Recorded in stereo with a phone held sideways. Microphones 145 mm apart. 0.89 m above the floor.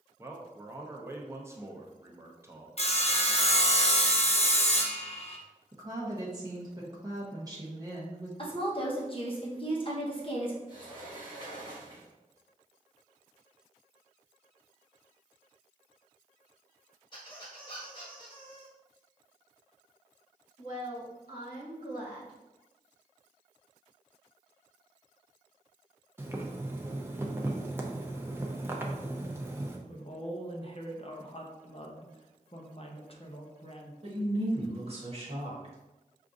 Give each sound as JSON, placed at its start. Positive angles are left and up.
{"t": 0.2, "sound": "a man speaking", "side_deg": -20, "distance_m": 0.7}
{"t": 2.8, "sound": "sawing", "side_deg": 45, "distance_m": 0.6}
{"t": 5.7, "sound": "a woman speaking", "side_deg": -25, "distance_m": 0.7}
{"t": 8.4, "sound": "a woman speaking", "side_deg": 35, "distance_m": 0.9}
{"t": 10.7, "sound": "a sliding door", "side_deg": 30, "distance_m": 1.6}
{"t": 17.1, "sound": "a squeak", "side_deg": 35, "distance_m": 1.8}
{"t": 20.6, "sound": "a woman speaking", "side_deg": 65, "distance_m": 1.5}
{"t": 26.2, "sound": "boiling", "side_deg": -15, "distance_m": 0.5}
{"t": 29.9, "sound": "a woman speaking", "side_deg": 45, "distance_m": 0.6}
{"t": 34.0, "sound": "a woman speaking", "side_deg": -45, "distance_m": 1.4}